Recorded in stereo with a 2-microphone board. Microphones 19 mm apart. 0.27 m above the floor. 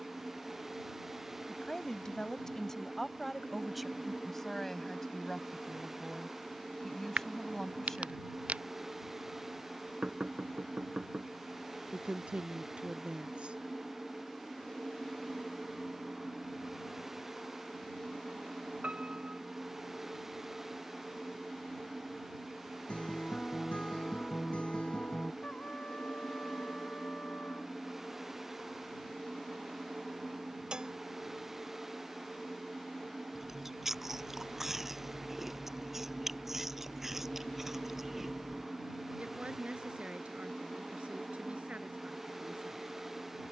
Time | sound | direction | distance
1.5 | a woman speaking | 45° left (ahead or behind) | ?
4.2 | a woman speaking | 20° left (ahead or behind) | ?
7.2 | a crack | 85° right | ?
10.0 | knocking | 65° right (ahead or behind) | ?
11.9 | a woman speaking | 65° right (ahead or behind) | ?
18.8 | a piano | 65° right (ahead or behind) | ?
22.9 | a guitar | 75° left (ahead or behind) | ?
25.4 | a trumpet | 80° left | ?
30.7 | dishes clattering | 45° right (ahead or behind) | ?
33.4 | chewing | 15° right (ahead or behind) | ?
39.2 | a woman speaking | 75° right (ahead or behind) | ?